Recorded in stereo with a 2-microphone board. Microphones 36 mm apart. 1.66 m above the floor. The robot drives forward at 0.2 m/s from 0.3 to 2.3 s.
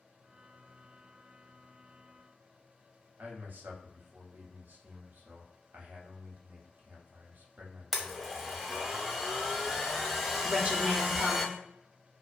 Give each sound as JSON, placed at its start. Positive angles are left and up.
{"t": 3.2, "sound": "a man speaking", "side_deg": -55, "distance_m": 0.7}
{"t": 7.9, "sound": "a blender", "side_deg": -5, "distance_m": 0.7}
{"t": 10.4, "sound": "a woman speaking", "side_deg": -30, "distance_m": 0.5}